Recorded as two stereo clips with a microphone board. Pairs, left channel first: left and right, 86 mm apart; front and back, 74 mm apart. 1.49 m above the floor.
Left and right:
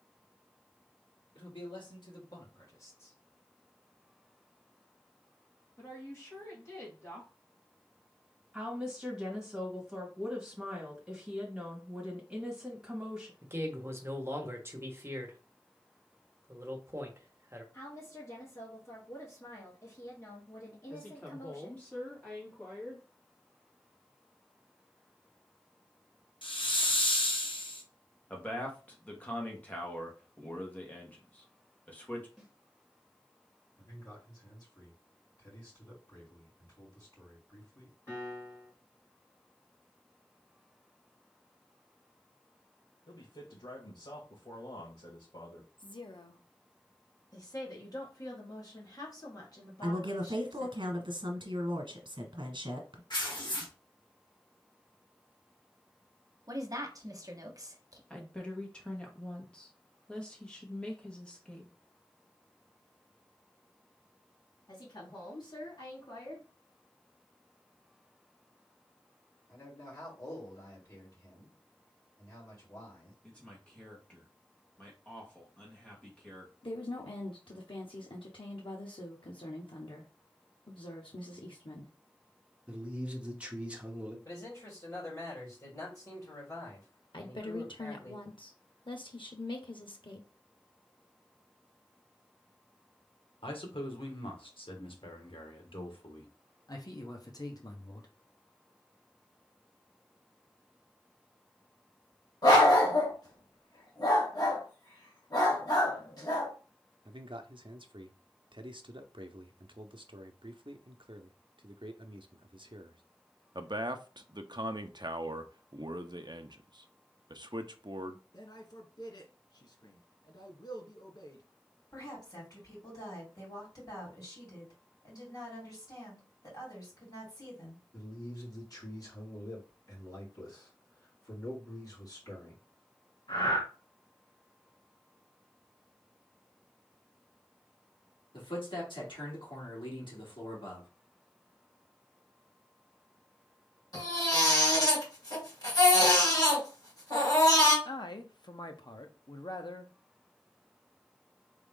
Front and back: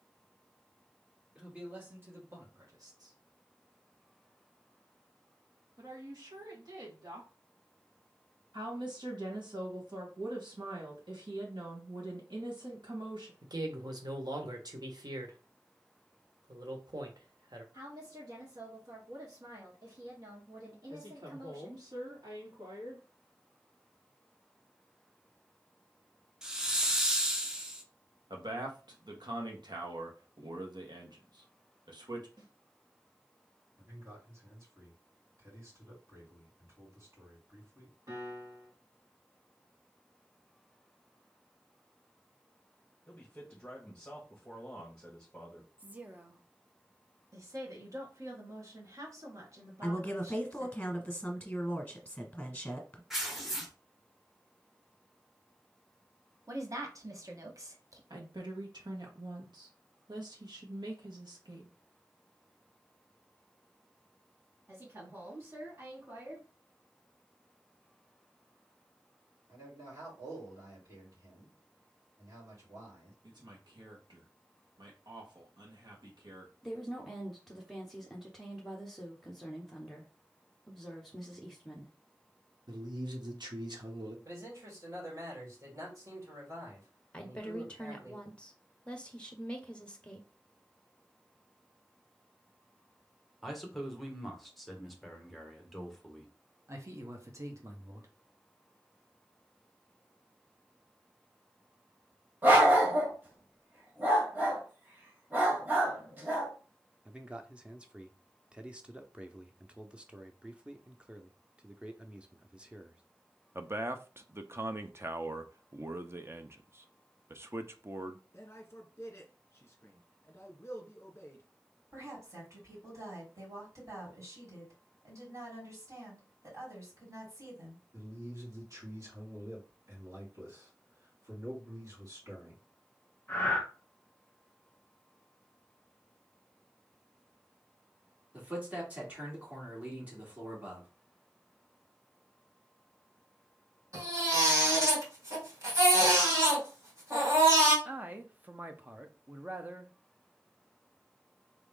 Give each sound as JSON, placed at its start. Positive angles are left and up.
{"t": 1.4, "sound": "a man speaking", "azimuth_deg": 105, "distance_m": 2.0}
{"t": 5.8, "sound": "a woman speaking", "azimuth_deg": 145, "distance_m": 2.5}
{"t": 8.5, "sound": "a woman speaking", "azimuth_deg": -175, "distance_m": 2.5}
{"t": 13.4, "sound": "a man speaking", "azimuth_deg": -150, "distance_m": 1.2}
{"t": 17.7, "sound": "a woman speaking", "azimuth_deg": 145, "distance_m": 2.5}
{"t": 20.9, "sound": "a woman speaking", "azimuth_deg": 160, "distance_m": 2.5}
{"t": 26.4, "sound": "a hiss", "azimuth_deg": 100, "distance_m": 0.9}
{"t": 28.3, "sound": "a man speaking", "azimuth_deg": 160, "distance_m": 1.4}
{"t": 32.4, "sound": "a snare drum", "azimuth_deg": 180, "distance_m": 2.5}
{"t": 33.8, "sound": "a man speaking", "azimuth_deg": 130, "distance_m": 3.5}
{"t": 38.1, "sound": "a piano", "azimuth_deg": 145, "distance_m": 3.0}
{"t": 43.1, "sound": "a man speaking", "azimuth_deg": 80, "distance_m": 1.6}
{"t": 45.8, "sound": "a woman speaking", "azimuth_deg": 110, "distance_m": 1.0}
{"t": 47.3, "sound": "a woman speaking", "azimuth_deg": 135, "distance_m": 1.8}
{"t": 49.8, "sound": "a woman speaking", "azimuth_deg": -75, "distance_m": 1.1}
{"t": 53.1, "sound": "tearing paper", "azimuth_deg": 95, "distance_m": 1.6}
{"t": 56.5, "sound": "a woman speaking", "azimuth_deg": -135, "distance_m": 1.2}
{"t": 58.1, "sound": "a woman speaking", "azimuth_deg": 170, "distance_m": 1.3}
{"t": 64.7, "sound": "a woman speaking", "azimuth_deg": 125, "distance_m": 3.0}
{"t": 69.5, "sound": "a man speaking", "azimuth_deg": 140, "distance_m": 3.5}
{"t": 73.2, "sound": "a man speaking", "azimuth_deg": 165, "distance_m": 1.5}
{"t": 76.6, "sound": "a woman speaking", "azimuth_deg": 90, "distance_m": 0.9}
{"t": 82.7, "sound": "a man speaking", "azimuth_deg": -165, "distance_m": 1.4}
{"t": 84.2, "sound": "a man speaking", "azimuth_deg": 135, "distance_m": 3.5}
{"t": 87.1, "sound": "a woman speaking", "azimuth_deg": 75, "distance_m": 1.0}
{"t": 93.4, "sound": "a man speaking", "azimuth_deg": 90, "distance_m": 1.4}
{"t": 96.7, "sound": "a man speaking", "azimuth_deg": 135, "distance_m": 1.0}
{"t": 102.4, "sound": "a dog barking", "azimuth_deg": 120, "distance_m": 2.0}
{"t": 107.0, "sound": "a man speaking", "azimuth_deg": -105, "distance_m": 0.7}
{"t": 113.5, "sound": "a man speaking", "azimuth_deg": -125, "distance_m": 0.5}
{"t": 118.3, "sound": "a man speaking", "azimuth_deg": 55, "distance_m": 1.3}
{"t": 121.9, "sound": "a woman speaking", "azimuth_deg": 135, "distance_m": 3.5}
{"t": 127.9, "sound": "a man speaking", "azimuth_deg": 135, "distance_m": 3.0}
{"t": 133.3, "sound": "breathing", "azimuth_deg": 65, "distance_m": 1.6}
{"t": 138.3, "sound": "a man speaking", "azimuth_deg": 110, "distance_m": 2.0}
{"t": 143.9, "sound": "a baby crying", "azimuth_deg": 135, "distance_m": 3.5}
{"t": 147.8, "sound": "a man speaking", "azimuth_deg": 115, "distance_m": 0.7}